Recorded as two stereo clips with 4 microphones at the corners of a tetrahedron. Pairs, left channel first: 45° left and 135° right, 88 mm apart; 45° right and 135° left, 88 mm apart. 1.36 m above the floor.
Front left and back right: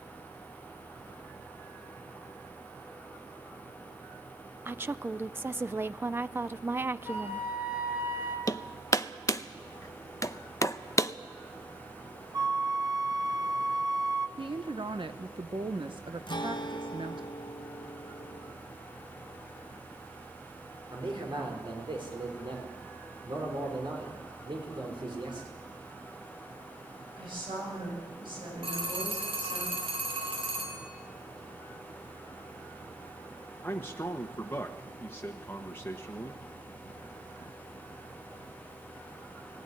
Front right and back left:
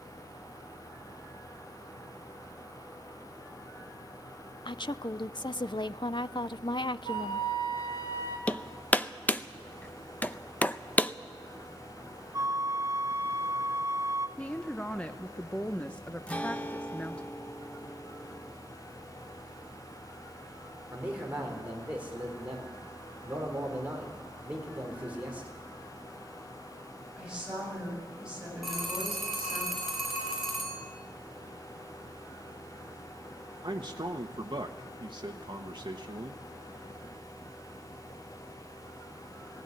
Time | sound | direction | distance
4.7 | a woman speaking | 70° right | 0.5 m
7.0 | a flute | 70° right | 4.5 m
8.5 | hammering | 20° left | 0.6 m
12.3 | a flute | 175° right | 1.0 m
14.4 | a woman speaking | 120° right | 0.8 m
16.3 | a guitar | 30° left | 0.9 m
20.9 | a man speaking | 150° right | 4 m
27.2 | a woman speaking | 145° right | 8.5 m
28.6 | a phone ringing | 135° right | 4 m
33.6 | a man speaking | 110° left | 1.0 m